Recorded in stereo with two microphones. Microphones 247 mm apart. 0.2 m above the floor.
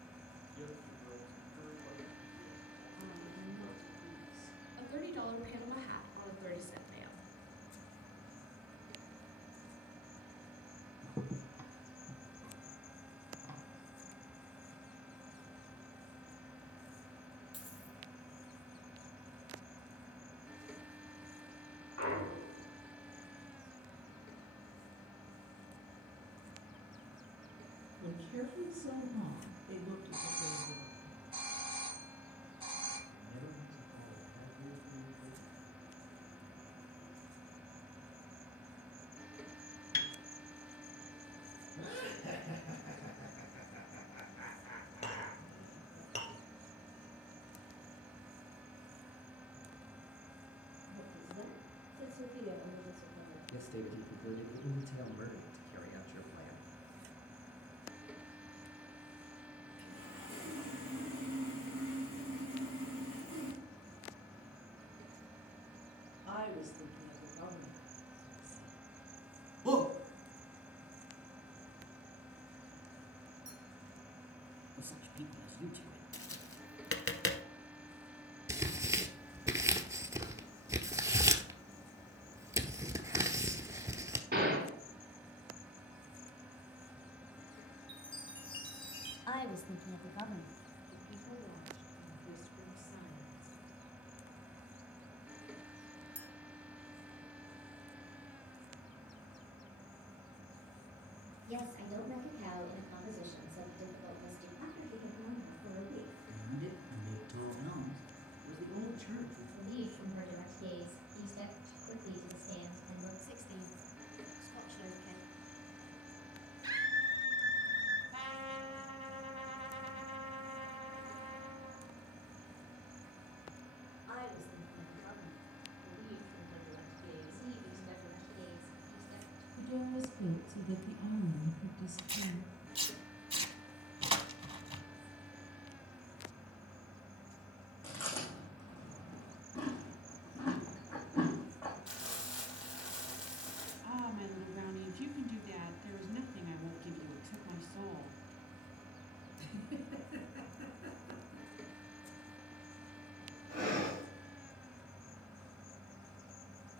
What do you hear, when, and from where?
0.5 s a man speaking: centre (ahead or behind), 4.5 m; by 4.0 s 5° right (ahead or behind), 6 m
3.0 s a woman speaking: 10° right (ahead or behind), 4.5 m
4.8 s a woman speaking: 40° right (ahead or behind), 2.0 m
11.0 s a crack: 10° right (ahead or behind), 0.9 m
17.5 s a dropped coin: 20° right (ahead or behind), 3 m
22.0 s a clunk: 60° right (ahead or behind), 2.5 m
28.0 s a woman speaking: 55° right (ahead or behind), 5.5 m
30.1 s a doorbell: 20° right (ahead or behind), 1.6 m
33.1 s a man speaking: 30° right (ahead or behind), 2.5 m
39.9 s a piano: 40° right (ahead or behind), 1.0 m
41.8 s laughter: 10° left (ahead or behind), 3.5 m
45.0 s a clink: 25° left (ahead or behind), 1.9 m
50.9 s a woman speaking: 25° right (ahead or behind), 7 m
53.5 s a man speaking: 50° left (ahead or behind), 2 m
59.8 s sawing: 25° right (ahead or behind), 7.5 m
66.3 s a woman speaking: 30° right (ahead or behind), 5 m
69.7 s a shout: 5° right (ahead or behind), 1.6 m
73.5 s a clink: 50° right (ahead or behind), 6 m
74.8 s a man speaking: 10° right (ahead or behind), 1.2 m
76.1 s tapping: 65° left (ahead or behind), 0.8 m
78.5 s tearing paper: 10° right (ahead or behind), 0.9 m
84.3 s a gunshot: 40° right (ahead or behind), 2 m
87.9 s a chime: 20° left (ahead or behind), 2.0 m
89.3 s a woman speaking: 20° left (ahead or behind), 1.0 m
90.9 s a woman speaking: 30° left (ahead or behind), 2.5 m
96.2 s a clink: 40° right (ahead or behind), 0.9 m
101.5 s a woman speaking: 30° right (ahead or behind), 4.5 m
104.6 s a woman speaking: 35° right (ahead or behind), 6 m
106.3 s a man speaking: 40° right (ahead or behind), 1.6 m
109.5 s a woman speaking: 45° right (ahead or behind), 5 m
113.2 s a woman speaking: 30° left (ahead or behind), 1.8 m
116.6 s a scream: 15° right (ahead or behind), 1.2 m
118.1 s a trumpet: 25° right (ahead or behind), 1.6 m
124.1 s a woman speaking: 45° right (ahead or behind), 7.5 m
125.8 s a woman speaking: 15° right (ahead or behind), 7 m
127.3 s a woman speaking: 45° right (ahead or behind), 7.5 m
129.6 s a woman speaking: 75° left (ahead or behind), 5 m
132.0 s tearing paper: 20° right (ahead or behind), 0.7 m
137.8 s chewing: 10° left (ahead or behind), 4.5 m
141.9 s frying: 5° right (ahead or behind), 5 m
143.8 s a woman speaking: 35° right (ahead or behind), 1.2 m
149.4 s a giggle: 40° right (ahead or behind), 2.5 m
153.5 s breathing: 35° right (ahead or behind), 6 m